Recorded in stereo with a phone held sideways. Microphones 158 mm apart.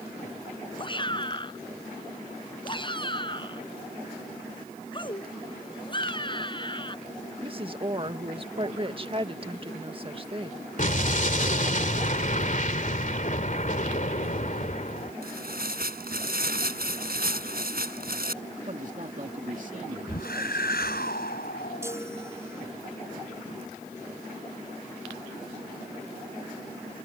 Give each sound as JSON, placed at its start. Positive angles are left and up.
{"t": 0.8, "sound": "a shout", "side_deg": 30}
{"t": 7.4, "sound": "a woman speaking", "side_deg": -35}
{"t": 10.8, "sound": "an explosion", "side_deg": 55}
{"t": 15.2, "sound": "tearing paper", "side_deg": -75}
{"t": 18.7, "sound": "a man speaking", "side_deg": -55}
{"t": 20.1, "sound": "a whoosh", "side_deg": 80}
{"t": 21.8, "sound": "a chime", "side_deg": -15}